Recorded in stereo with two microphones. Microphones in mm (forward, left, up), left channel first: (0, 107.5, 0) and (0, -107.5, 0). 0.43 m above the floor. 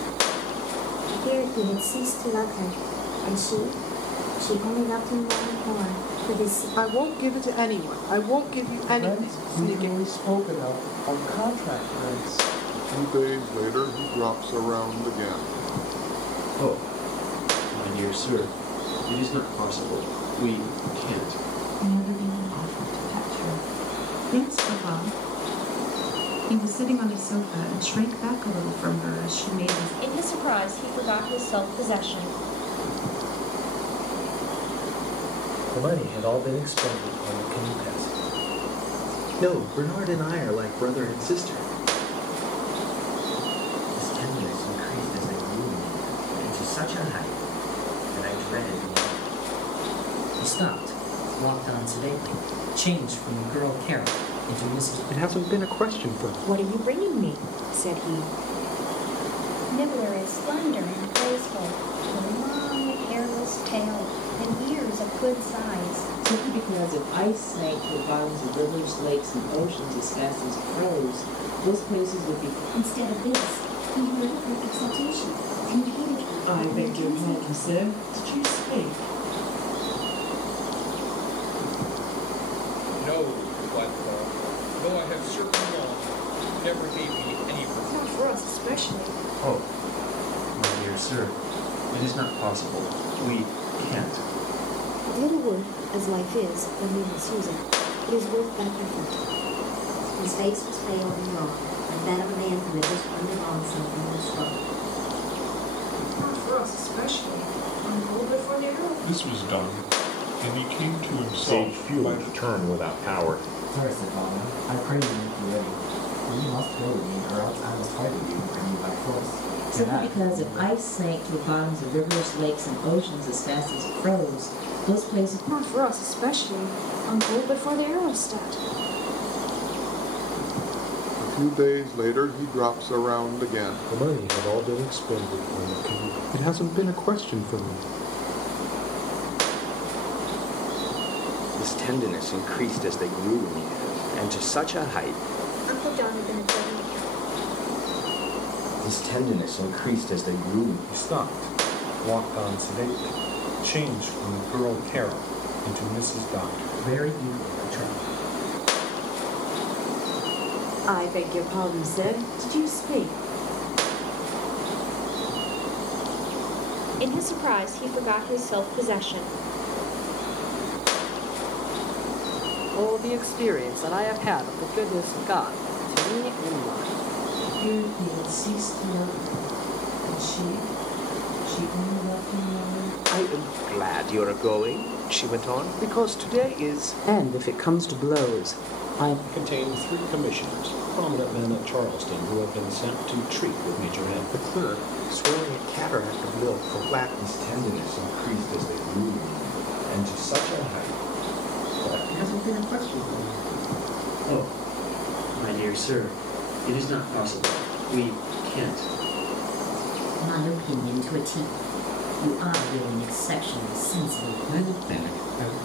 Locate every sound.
1.1 s a woman speaking: 15° left (ahead or behind), 1.2 m
6.8 s a woman speaking: 20° left (ahead or behind), 0.8 m
8.9 s a woman speaking: 20° left (ahead or behind), 2 m
12.7 s a man speaking: 20° right (ahead or behind), 0.8 m
16.6 s a man speaking: 30° left (ahead or behind), 4 m
21.8 s a woman speaking: 20° right (ahead or behind), 4 m
24.3 s a woman speaking: 5° right (ahead or behind), 3.5 m
30.0 s a woman speaking: 25° left (ahead or behind), 1.7 m
35.7 s a man speaking: 10° right (ahead or behind), 1.8 m
39.4 s a man speaking: 5° right (ahead or behind), 1.3 m
43.9 s a man speaking: 10° left (ahead or behind), 6.5 m
50.4 s a man speaking: 70° left (ahead or behind), 2 m
55.1 s a man speaking: 5° left (ahead or behind), 0.9 m
56.4 s a woman speaking: 35° right (ahead or behind), 1.1 m
59.7 s a woman speaking: 5° left (ahead or behind), 2.5 m
66.2 s a woman speaking: 35° left (ahead or behind), 5.5 m
72.7 s a woman speaking: 40° left (ahead or behind), 5 m
76.5 s a woman speaking: 35° left (ahead or behind), 5 m
83.0 s a man speaking: 50° left (ahead or behind), 1.6 m
87.9 s a woman speaking: 40° right (ahead or behind), 1.2 m
89.4 s a man speaking: 15° right (ahead or behind), 2.5 m
95.1 s a woman speaking: 30° right (ahead or behind), 0.9 m
100.2 s a woman speaking: 10° left (ahead or behind), 4.5 m
106.2 s a woman speaking: 75° left (ahead or behind), 3.5 m
109.0 s a man speaking: 30° left (ahead or behind), 2.0 m
111.3 s a man speaking: 10° right (ahead or behind), 1.1 m
113.7 s a man speaking: 10° right (ahead or behind), 4.5 m
119.7 s a woman speaking: 55° left (ahead or behind), 5.5 m
125.5 s a woman speaking: 20° right (ahead or behind), 1.4 m
131.2 s a man speaking: 20° right (ahead or behind), 0.7 m
133.9 s a man speaking: 20° right (ahead or behind), 0.9 m
136.3 s a man speaking: 25° left (ahead or behind), 0.8 m
141.6 s a man speaking: 5° left (ahead or behind), 0.8 m
145.7 s a woman speaking: 45° right (ahead or behind), 1.3 m
148.8 s a man speaking: 25° left (ahead or behind), 2.0 m
150.9 s a man speaking: 10° right (ahead or behind), 1.7 m
156.8 s a man speaking: 5° left (ahead or behind), 5.5 m
160.9 s a woman speaking: 15° right (ahead or behind), 1.0 m
167.0 s a woman speaking: 30° right (ahead or behind), 1.0 m
172.8 s a man speaking: 10° right (ahead or behind), 0.7 m
177.4 s a woman speaking: 60° left (ahead or behind), 2.5 m
183.1 s a man speaking: 5° right (ahead or behind), 0.7 m
187.1 s a woman speaking: 15° left (ahead or behind), 0.8 m
189.3 s a man speaking: 30° right (ahead or behind), 1.7 m
194.3 s a man speaking: 15° left (ahead or behind), 1.1 m
197.2 s a man speaking: 30° right (ahead or behind), 2 m
202.1 s a man speaking: 60° left (ahead or behind), 6 m
204.3 s a man speaking: 45° left (ahead or behind), 6 m
210.2 s a woman speaking: 65° right (ahead or behind), 3 m
214.5 s a man speaking: 45° left (ahead or behind), 3.5 m